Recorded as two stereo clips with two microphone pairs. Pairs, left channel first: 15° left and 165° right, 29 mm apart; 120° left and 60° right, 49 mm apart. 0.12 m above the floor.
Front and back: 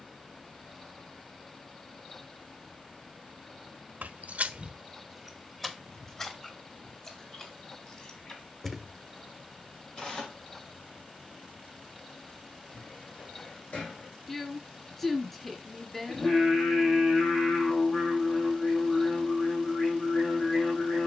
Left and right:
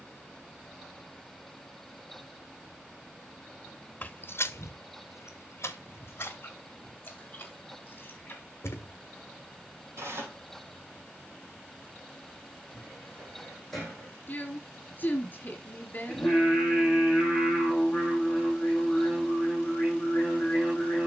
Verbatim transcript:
You do take me then.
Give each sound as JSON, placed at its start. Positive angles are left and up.
{"t": 4.0, "sound": "footsteps", "azimuth_deg": -175, "distance_m": 0.8}
{"t": 8.6, "sound": "a thud", "azimuth_deg": 90, "distance_m": 1.0}
{"t": 10.0, "sound": "tearing paper", "azimuth_deg": -50, "distance_m": 3.5}
{"t": 12.7, "sound": "a cupboard door", "azimuth_deg": 35, "distance_m": 3.5}
{"t": 14.3, "sound": "a woman speaking", "azimuth_deg": 80, "distance_m": 2.5}
{"t": 16.1, "sound": "singing", "azimuth_deg": 65, "distance_m": 7.0}